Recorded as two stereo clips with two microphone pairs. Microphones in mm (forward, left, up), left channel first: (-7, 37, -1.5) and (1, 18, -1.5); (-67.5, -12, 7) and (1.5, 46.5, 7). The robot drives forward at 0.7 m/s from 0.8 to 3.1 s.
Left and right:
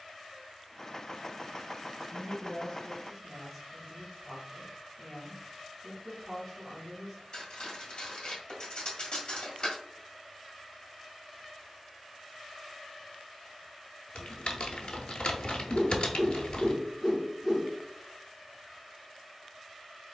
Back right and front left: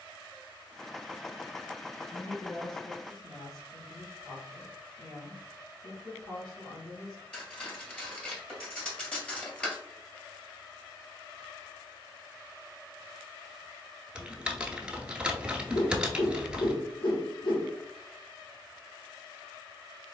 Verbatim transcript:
Many girls take the class to leave after young, left with house who otherwise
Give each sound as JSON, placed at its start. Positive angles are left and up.
{"t": 2.1, "sound": "a woman speaking", "azimuth_deg": -130, "distance_m": 1.8}
{"t": 7.3, "sound": "cutlery clinking", "azimuth_deg": 145, "distance_m": 1.5}
{"t": 14.2, "sound": "typing on a keyboard", "azimuth_deg": 120, "distance_m": 0.7}
{"t": 15.7, "sound": "a whoosh", "azimuth_deg": -145, "distance_m": 2.0}